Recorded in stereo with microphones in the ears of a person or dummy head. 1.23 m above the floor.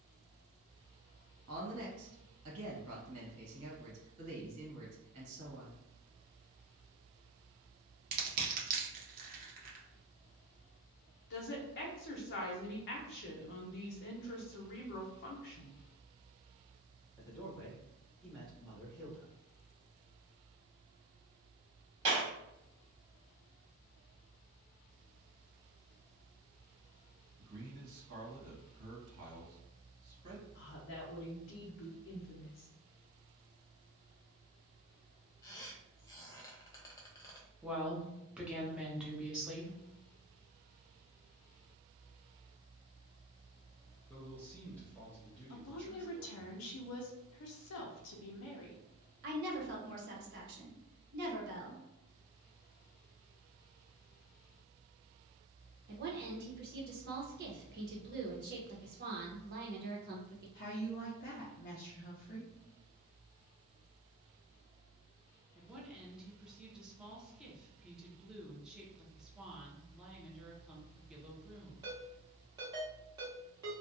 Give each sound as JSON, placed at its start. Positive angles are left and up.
{"t": 1.5, "sound": "a woman speaking", "side_deg": -80, "distance_m": 1.4}
{"t": 8.1, "sound": "crushing", "side_deg": -50, "distance_m": 0.8}
{"t": 11.3, "sound": "a woman speaking", "side_deg": 55, "distance_m": 0.7}
{"t": 17.2, "sound": "a man speaking", "side_deg": 5, "distance_m": 0.8}
{"t": 22.1, "sound": "a clap", "side_deg": -30, "distance_m": 1.1}
{"t": 27.4, "sound": "a man speaking", "side_deg": -75, "distance_m": 1.4}
{"t": 30.6, "sound": "a woman speaking", "side_deg": 55, "distance_m": 0.7}
{"t": 35.4, "sound": "a squeak", "side_deg": 20, "distance_m": 0.7}
{"t": 37.6, "sound": "a woman speaking", "side_deg": -5, "distance_m": 0.7}
{"t": 44.1, "sound": "a man speaking", "side_deg": 5, "distance_m": 0.7}
{"t": 45.5, "sound": "a woman speaking", "side_deg": 80, "distance_m": 0.5}
{"t": 49.2, "sound": "a woman speaking", "side_deg": -60, "distance_m": 1.0}
{"t": 55.9, "sound": "a woman speaking", "side_deg": -50, "distance_m": 0.8}
{"t": 60.5, "sound": "a woman speaking", "side_deg": 40, "distance_m": 0.6}
{"t": 65.5, "sound": "a woman speaking", "side_deg": -5, "distance_m": 0.6}
{"t": 71.8, "sound": "a ringtone", "side_deg": -20, "distance_m": 0.9}